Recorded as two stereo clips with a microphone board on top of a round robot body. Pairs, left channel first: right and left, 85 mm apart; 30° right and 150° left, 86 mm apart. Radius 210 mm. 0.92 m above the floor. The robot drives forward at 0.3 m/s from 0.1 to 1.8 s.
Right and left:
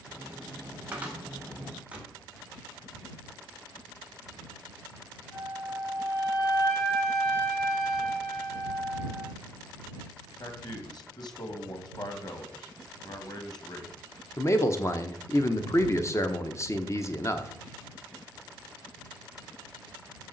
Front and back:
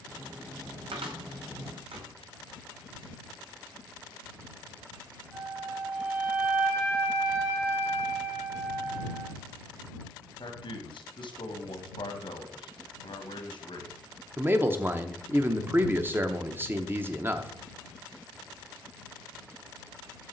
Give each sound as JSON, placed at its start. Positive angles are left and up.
{"t": 0.9, "sound": "a cupboard door", "azimuth_deg": 165, "distance_m": 0.7}
{"t": 5.3, "sound": "a flute", "azimuth_deg": -125, "distance_m": 4.0}
{"t": 10.4, "sound": "a man speaking", "azimuth_deg": -50, "distance_m": 1.6}
{"t": 14.4, "sound": "a man speaking", "azimuth_deg": -145, "distance_m": 0.8}